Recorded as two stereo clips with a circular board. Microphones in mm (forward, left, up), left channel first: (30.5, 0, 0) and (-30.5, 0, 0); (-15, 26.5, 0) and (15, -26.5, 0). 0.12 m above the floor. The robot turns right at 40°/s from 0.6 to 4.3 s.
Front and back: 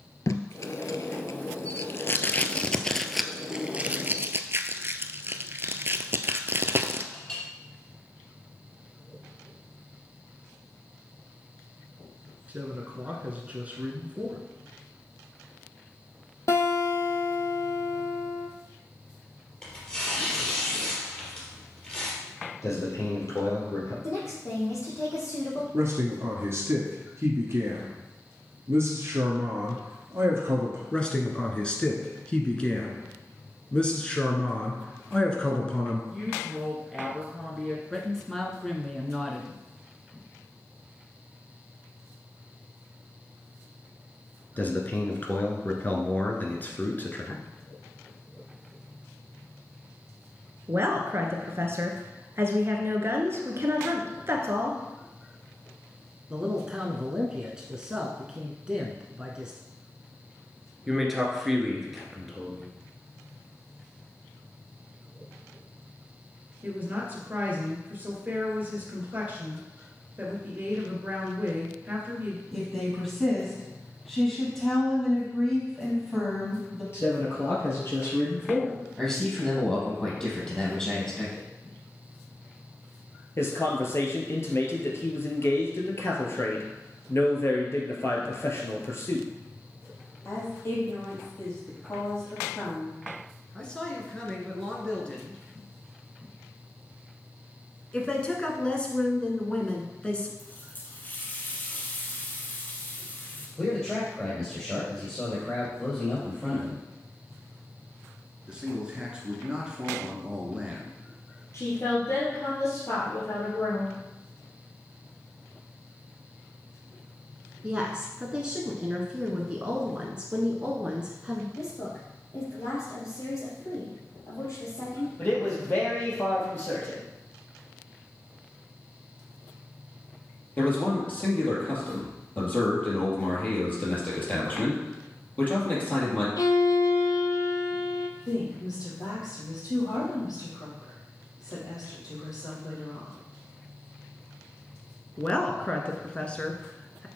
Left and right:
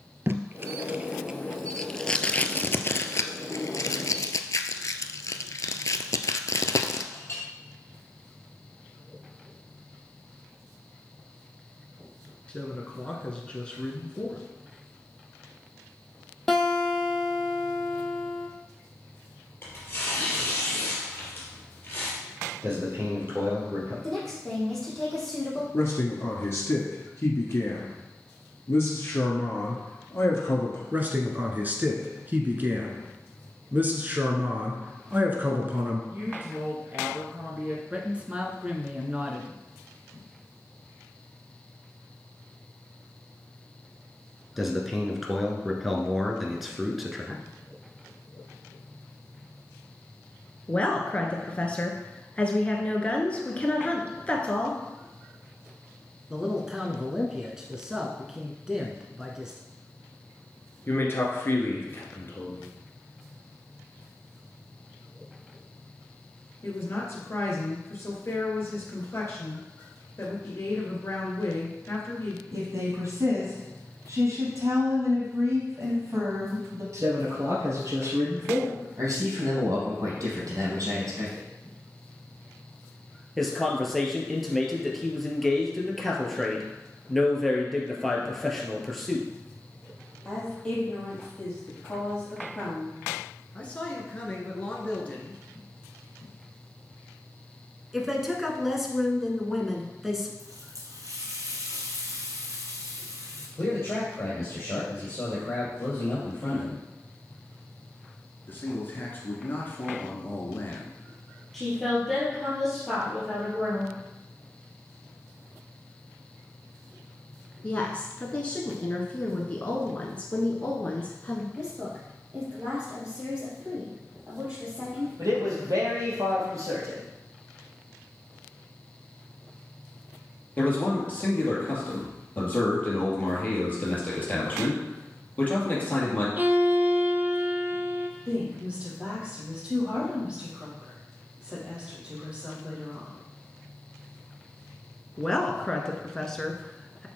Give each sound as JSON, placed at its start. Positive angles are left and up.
{"t": 0.3, "sound": "tape being pulled", "azimuth_deg": -10, "distance_m": 0.5}
{"t": 7.1, "sound": "a clink", "azimuth_deg": 75, "distance_m": 2.5}
{"t": 12.5, "sound": "a man speaking", "azimuth_deg": 165, "distance_m": 1.4}
{"t": 16.5, "sound": "a guitar", "azimuth_deg": 40, "distance_m": 1.4}
{"t": 19.6, "sound": "tearing paper", "azimuth_deg": 70, "distance_m": 3.0}
{"t": 22.6, "sound": "a man speaking", "azimuth_deg": -15, "distance_m": 3.5}
{"t": 24.0, "sound": "a woman speaking", "azimuth_deg": 40, "distance_m": 4.0}
{"t": 25.7, "sound": "a man speaking", "azimuth_deg": 150, "distance_m": 1.6}
{"t": 30.9, "sound": "a man speaking", "azimuth_deg": -55, "distance_m": 1.4}
{"t": 36.1, "sound": "a woman speaking", "azimuth_deg": -85, "distance_m": 1.5}
{"t": 37.9, "sound": "a man speaking", "azimuth_deg": -70, "distance_m": 1.2}
{"t": 44.6, "sound": "a man speaking", "azimuth_deg": 30, "distance_m": 1.4}
{"t": 50.7, "sound": "a woman speaking", "azimuth_deg": 180, "distance_m": 1.4}
{"t": 56.3, "sound": "a man speaking", "azimuth_deg": -125, "distance_m": 1.1}
{"t": 60.9, "sound": "a man speaking", "azimuth_deg": 95, "distance_m": 1.8}
{"t": 66.6, "sound": "a woman speaking", "azimuth_deg": 130, "distance_m": 2.0}
{"t": 72.5, "sound": "a woman speaking", "azimuth_deg": -80, "distance_m": 3.5}
{"t": 76.9, "sound": "a man speaking", "azimuth_deg": -40, "distance_m": 3.5}
{"t": 79.0, "sound": "a man speaking", "azimuth_deg": -75, "distance_m": 4.0}
{"t": 83.4, "sound": "a man speaking", "azimuth_deg": 35, "distance_m": 1.9}
{"t": 90.2, "sound": "a woman speaking", "azimuth_deg": 50, "distance_m": 4.0}
{"t": 93.5, "sound": "a man speaking", "azimuth_deg": 65, "distance_m": 1.7}
{"t": 97.9, "sound": "a woman speaking", "azimuth_deg": 20, "distance_m": 1.1}
{"t": 100.4, "sound": "a running tap", "azimuth_deg": -55, "distance_m": 1.9}
{"t": 103.6, "sound": "a man speaking", "azimuth_deg": 80, "distance_m": 2.5}
{"t": 108.5, "sound": "a man speaking", "azimuth_deg": 120, "distance_m": 2.0}
{"t": 111.5, "sound": "a woman speaking", "azimuth_deg": 35, "distance_m": 3.0}
{"t": 117.6, "sound": "a woman speaking", "azimuth_deg": 135, "distance_m": 1.2}
{"t": 121.6, "sound": "a woman speaking", "azimuth_deg": 10, "distance_m": 4.5}
{"t": 125.2, "sound": "a man speaking", "azimuth_deg": -55, "distance_m": 3.5}
{"t": 130.6, "sound": "a man speaking", "azimuth_deg": 60, "distance_m": 3.0}
{"t": 136.4, "sound": "a violin", "azimuth_deg": 0, "distance_m": 0.7}
{"t": 138.2, "sound": "a woman speaking", "azimuth_deg": 10, "distance_m": 3.5}
{"t": 145.2, "sound": "a woman speaking", "azimuth_deg": 50, "distance_m": 1.1}